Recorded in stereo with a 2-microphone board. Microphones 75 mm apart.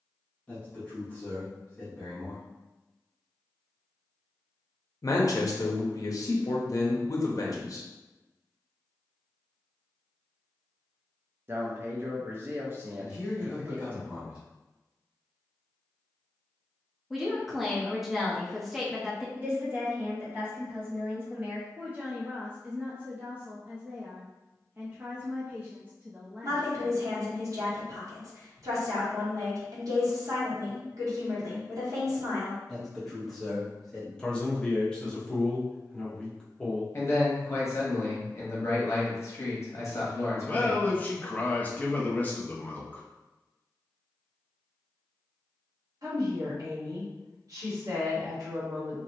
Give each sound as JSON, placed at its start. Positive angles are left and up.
{"t": 0.5, "sound": "a man speaking", "side_deg": 15, "distance_m": 1.0}
{"t": 5.0, "sound": "a man speaking", "side_deg": 50, "distance_m": 0.8}
{"t": 11.5, "sound": "a man speaking", "side_deg": -30, "distance_m": 0.5}
{"t": 13.0, "sound": "a man speaking", "side_deg": -20, "distance_m": 1.6}
{"t": 17.1, "sound": "a woman speaking", "side_deg": -5, "distance_m": 1.0}
{"t": 19.4, "sound": "a woman speaking", "side_deg": -30, "distance_m": 1.5}
{"t": 21.8, "sound": "a woman speaking", "side_deg": -25, "distance_m": 0.6}
{"t": 26.4, "sound": "a woman speaking", "side_deg": -55, "distance_m": 1.7}
{"t": 32.7, "sound": "a man speaking", "side_deg": 0, "distance_m": 1.0}
{"t": 34.2, "sound": "a man speaking", "side_deg": 10, "distance_m": 0.9}
{"t": 36.9, "sound": "a man speaking", "side_deg": 40, "distance_m": 1.2}
{"t": 40.5, "sound": "a man speaking", "side_deg": 25, "distance_m": 0.8}
{"t": 46.0, "sound": "a woman speaking", "side_deg": -65, "distance_m": 1.8}